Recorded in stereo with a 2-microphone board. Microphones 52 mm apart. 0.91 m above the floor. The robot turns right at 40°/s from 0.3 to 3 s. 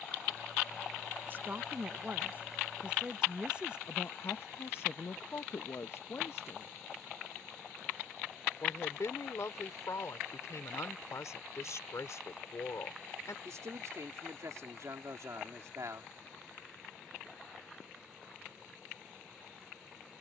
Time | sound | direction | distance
1.3 | a woman speaking | 95° right | ?
3.9 | a woman speaking | 55° left (ahead or behind) | ?
8.6 | a woman speaking | 75° left (ahead or behind) | ?
13.4 | a man speaking | 70° right (ahead or behind) | ?